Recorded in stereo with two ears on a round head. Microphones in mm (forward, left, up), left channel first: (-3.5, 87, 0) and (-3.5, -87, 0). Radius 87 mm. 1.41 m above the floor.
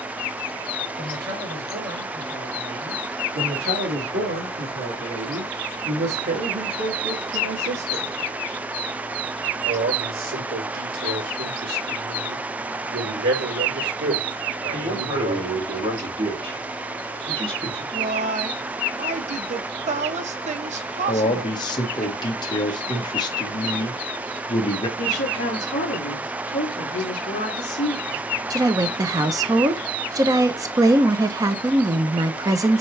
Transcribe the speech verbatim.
In the temple before, he told the lady. In the temple before, he told the lady, you must pay him forthwith to my sister. All these simple details interested me. They never understood. I wonder where the rest of it. It just continued. Why, I did the foulest things possible. All these simple details interested me. Really, he shook hands heartily, told her he was glad to see her. Should I wake the household? Should I explain what had happened and my presence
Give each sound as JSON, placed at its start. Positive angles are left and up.
{"t": 1.0, "sound": "a man speaking", "side_deg": -50, "distance_m": 4.0}
{"t": 3.4, "sound": "a man speaking", "side_deg": -65, "distance_m": 2.5}
{"t": 9.7, "sound": "a man speaking", "side_deg": -75, "distance_m": 4.5}
{"t": 14.7, "sound": "a man speaking", "side_deg": -30, "distance_m": 3.0}
{"t": 17.9, "sound": "a woman speaking", "side_deg": -35, "distance_m": 0.7}
{"t": 21.1, "sound": "a man speaking", "side_deg": 25, "distance_m": 1.4}
{"t": 25.0, "sound": "a woman speaking", "side_deg": 40, "distance_m": 3.0}
{"t": 28.5, "sound": "a woman speaking", "side_deg": -20, "distance_m": 0.8}